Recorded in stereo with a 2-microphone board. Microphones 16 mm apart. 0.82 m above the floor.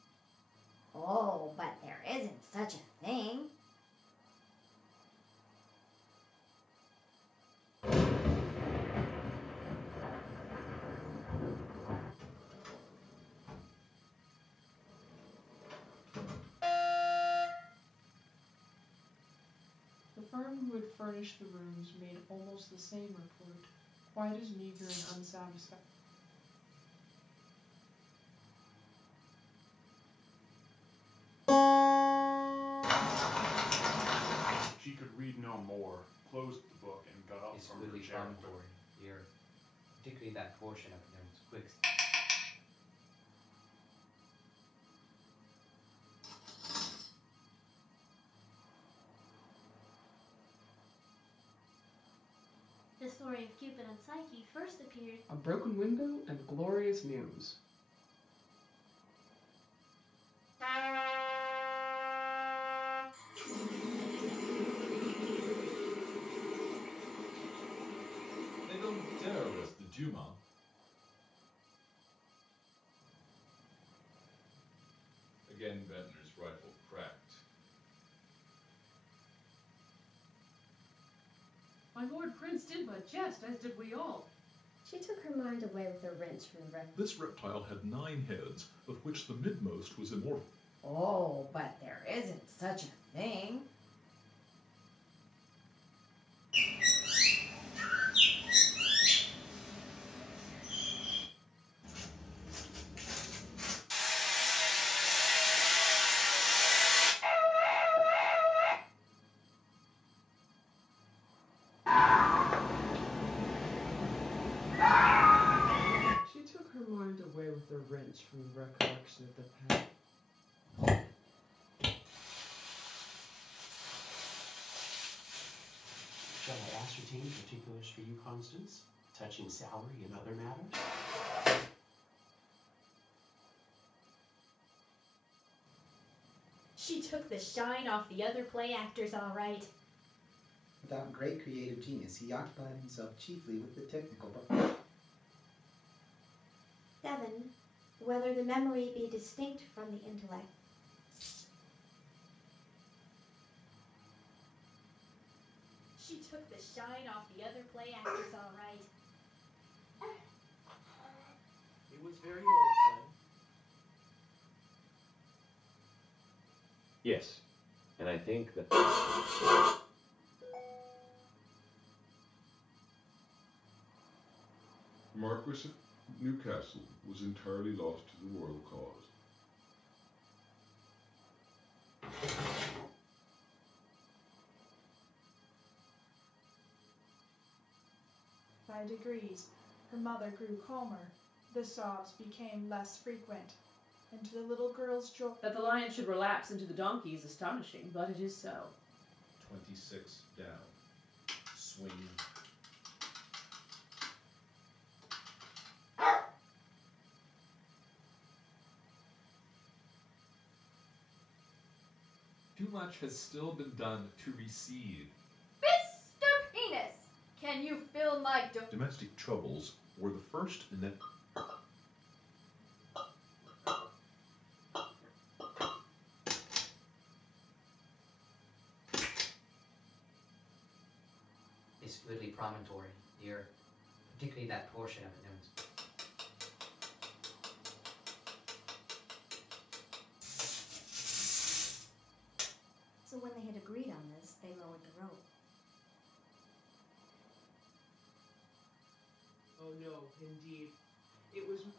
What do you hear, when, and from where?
0.9 s a woman speaking: 20° right (ahead or behind), 0.6 m
7.8 s a crack: 10° left (ahead or behind), 0.7 m
12.2 s a drawer: 45° right (ahead or behind), 1.6 m
16.6 s an alarm: 10° left (ahead or behind), 1.3 m
20.2 s a woman speaking: 70° right (ahead or behind), 1.2 m
24.8 s a dropped coin: 50° right (ahead or behind), 0.9 m
31.5 s a guitar: 50° left (ahead or behind), 0.7 m
32.8 s frying: 55° left (ahead or behind), 0.6 m
34.8 s a man speaking: 25° right (ahead or behind), 0.9 m
37.5 s a man speaking: 65° right (ahead or behind), 1.2 m
41.8 s tapping: 5° right (ahead or behind), 0.7 m
46.2 s cutlery clinking: 40° left (ahead or behind), 0.8 m
53.0 s a woman speaking: 10° left (ahead or behind), 0.8 m
55.3 s a woman speaking: 50° left (ahead or behind), 0.8 m
60.6 s a trumpet: 65° left (ahead or behind), 0.7 m
63.1 s a running tap: 85° right, 0.9 m
68.7 s a man speaking: 45° right (ahead or behind), 1.6 m
75.5 s a man speaking: 60° right (ahead or behind), 1.5 m
82.0 s a woman speaking: 55° right (ahead or behind), 1.7 m
84.8 s a woman speaking: 35° right (ahead or behind), 0.5 m
87.0 s a man speaking: 45° right (ahead or behind), 0.6 m
90.8 s a woman speaking: 40° left (ahead or behind), 0.8 m
96.5 s a bird: 75° right (ahead or behind), 0.8 m
101.8 s footsteps: 30° right (ahead or behind), 1.4 m; by 103.8 s 35° left (ahead or behind), 1.0 m
103.9 s hammering: 10° left (ahead or behind), 0.8 m
107.2 s a scream: 30° right (ahead or behind), 1.6 m
111.9 s a scream: 30° left (ahead or behind), 0.6 m
116.2 s a woman speaking: 50° right (ahead or behind), 0.7 m
118.8 s a clap: 30° left (ahead or behind), 0.6 m
122.0 s crumpling: 65° right (ahead or behind), 1.2 m
126.4 s a woman speaking: 25° right (ahead or behind), 1.1 m
130.7 s a sliding door: 30° right (ahead or behind), 0.5 m
136.8 s a woman speaking: 15° right (ahead or behind), 1.1 m
140.8 s a man speaking: 25° left (ahead or behind), 1.1 m
144.5 s a thud: 20° right (ahead or behind), 1.2 m
147.0 s a woman speaking: 15° right (ahead or behind), 1.0 m
151.1 s a dropped coin: 35° left (ahead or behind), 1.1 m
156.0 s a woman speaking: 35° left (ahead or behind), 0.8 m
158.0 s a baby crying: 85° right, 1.3 m
161.9 s a man speaking: 20° left (ahead or behind), 1.2 m
167.0 s a man speaking: 45° right (ahead or behind), 1.1 m
168.7 s dishes clattering: 50° right (ahead or behind), 1.2 m
170.4 s a ringtone: 55° right (ahead or behind), 1.2 m
175.1 s a man speaking: 10° right (ahead or behind), 0.7 m
182.0 s a drawer: 35° right (ahead or behind), 0.7 m
188.7 s a woman speaking: 30° right (ahead or behind), 0.8 m
195.4 s a woman speaking: 30° left (ahead or behind), 1.0 m
199.4 s a man speaking: 30° right (ahead or behind), 1.1 m
201.3 s typing on a keyboard: 30° left (ahead or behind), 1.0 m
206.0 s a dog barking: 20° right (ahead or behind), 0.6 m
212.6 s a man speaking: 25° left (ahead or behind), 1.2 m
215.6 s a shout: 35° left (ahead or behind), 0.8 m
218.7 s a man speaking: 40° right (ahead or behind), 0.6 m
221.0 s a clink: 80° right, 1.2 m
226.3 s a camera shutter: 60° left (ahead or behind), 0.5 m
229.0 s a finger snap: 55° right (ahead or behind), 1.8 m
231.8 s a man speaking: 60° right (ahead or behind), 1.6 m
235.6 s ticking: 5° right (ahead or behind), 0.9 m
240.2 s tape being pulled: 40° right (ahead or behind), 1.5 m
243.1 s a woman speaking: 10° right (ahead or behind), 0.6 m
249.6 s a woman speaking: 50° right (ahead or behind), 1.7 m